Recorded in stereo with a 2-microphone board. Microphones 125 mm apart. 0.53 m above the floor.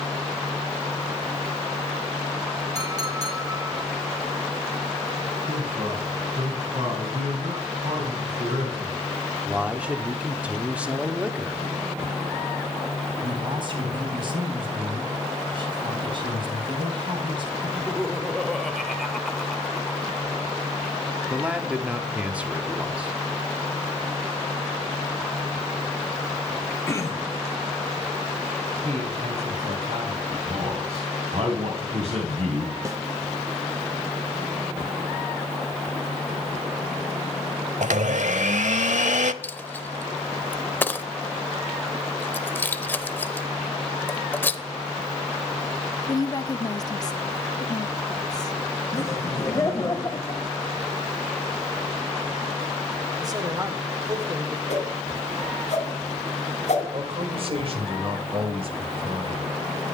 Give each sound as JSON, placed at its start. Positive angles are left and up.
{"t": 2.8, "sound": "a clink", "side_deg": -30, "distance_m": 4.5}
{"t": 5.5, "sound": "a man speaking", "side_deg": -65, "distance_m": 6.0}
{"t": 9.4, "sound": "a man speaking", "side_deg": -10, "distance_m": 1.2}
{"t": 13.2, "sound": "a man speaking", "side_deg": -40, "distance_m": 4.0}
{"t": 17.6, "sound": "laughter", "side_deg": 0, "distance_m": 2.0}
{"t": 21.3, "sound": "a man speaking", "side_deg": -10, "distance_m": 1.2}
{"t": 26.9, "sound": "throat clearing", "side_deg": 25, "distance_m": 0.9}
{"t": 28.8, "sound": "a man speaking", "side_deg": -65, "distance_m": 4.0}
{"t": 30.3, "sound": "a man speaking", "side_deg": -60, "distance_m": 3.0}
{"t": 32.9, "sound": "a snare drum", "side_deg": -30, "distance_m": 1.3}
{"t": 37.8, "sound": "a blender", "side_deg": -80, "distance_m": 0.7}
{"t": 39.4, "sound": "a dropped coin", "side_deg": 15, "distance_m": 0.7}
{"t": 46.1, "sound": "a woman speaking", "side_deg": 30, "distance_m": 0.7}
{"t": 48.9, "sound": "laughter", "side_deg": 25, "distance_m": 3.0}
{"t": 53.2, "sound": "a man speaking", "side_deg": -35, "distance_m": 1.8}
{"t": 54.7, "sound": "a whoosh", "side_deg": 70, "distance_m": 3.0}
{"t": 56.9, "sound": "a man speaking", "side_deg": -50, "distance_m": 2.5}